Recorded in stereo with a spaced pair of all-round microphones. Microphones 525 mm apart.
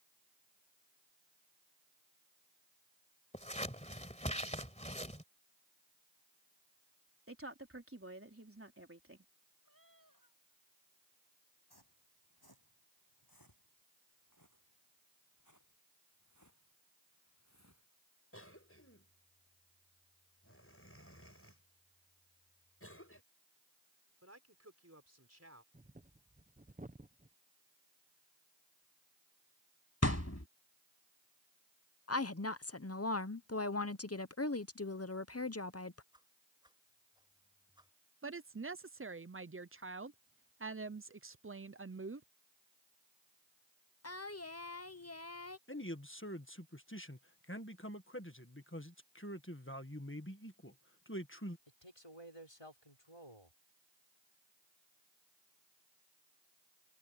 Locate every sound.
3.3 s scissors: 15° left (ahead or behind)
7.3 s a woman speaking: 25° right (ahead or behind)
9.7 s a cat meowing: 40° right (ahead or behind)
11.7 s footsteps: 45° left (ahead or behind); by 17.9 s 30° left (ahead or behind)
18.3 s a cough: 25° left (ahead or behind)
24.2 s a man speaking: 30° right (ahead or behind)
25.7 s breathing: 15° right (ahead or behind)
30.0 s a thud: 30° left (ahead or behind)
32.1 s a woman speaking: 30° left (ahead or behind)
36.1 s a whoosh: 10° right (ahead or behind)
38.2 s a woman speaking: 25° right (ahead or behind)
44.0 s singing: 30° left (ahead or behind)
45.7 s a man speaking: 25° left (ahead or behind)
51.7 s a man speaking: 85° left